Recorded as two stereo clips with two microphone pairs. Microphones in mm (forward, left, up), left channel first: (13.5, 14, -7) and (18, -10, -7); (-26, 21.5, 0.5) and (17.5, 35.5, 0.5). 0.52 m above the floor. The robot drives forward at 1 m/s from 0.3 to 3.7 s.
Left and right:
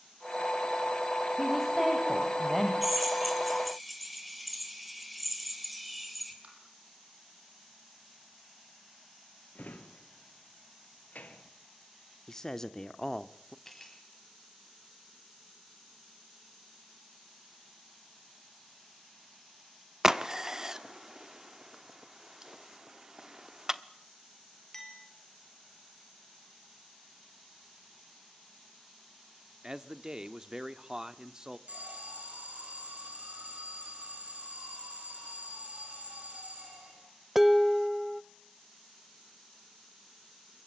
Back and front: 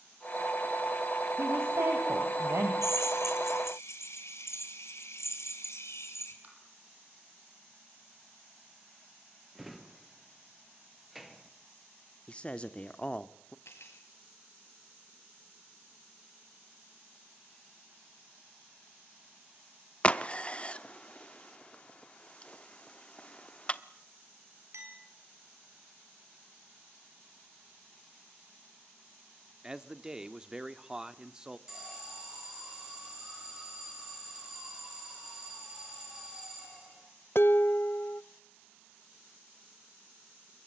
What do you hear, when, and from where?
1.4 s a woman speaking: 10° left, 4.5 m
2.8 s a drill: 165° right, 3 m; by 6.3 s 170° right, 4 m
6.4 s tapping: 35° right, 7 m
9.6 s a drawer: 105° left, 2.5 m
12.3 s a man speaking: 150° left, 1.0 m
13.7 s cutlery clinking: 175° left, 5.5 m
20.0 s a crack: 130° right, 1.0 m
24.7 s a clink: 30° left, 5 m
29.6 s a man speaking: 40° right, 1.1 m
31.7 s an alarm: 60° right, 7.5 m
37.4 s dishes clattering: 160° right, 0.8 m